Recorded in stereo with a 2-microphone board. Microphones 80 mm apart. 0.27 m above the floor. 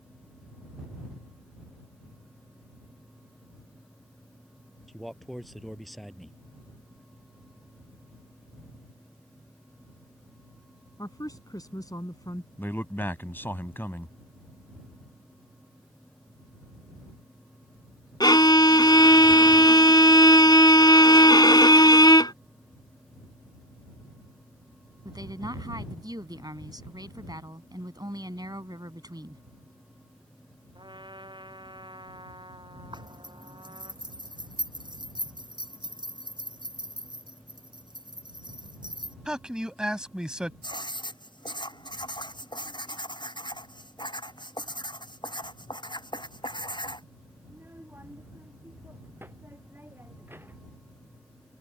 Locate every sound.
4.9 s a man speaking: centre (ahead or behind)
11.0 s a woman speaking: 55° left (ahead or behind)
12.6 s a man speaking: 30° left (ahead or behind)
18.2 s a violin: 65° left (ahead or behind)
25.1 s a woman speaking: 60° right (ahead or behind)
30.8 s a trumpet: 90° right
32.9 s a zipper: 70° right (ahead or behind)
39.3 s a man speaking: 10° right (ahead or behind)
40.6 s writing: 75° left (ahead or behind)
47.4 s a child speaking: 30° right (ahead or behind)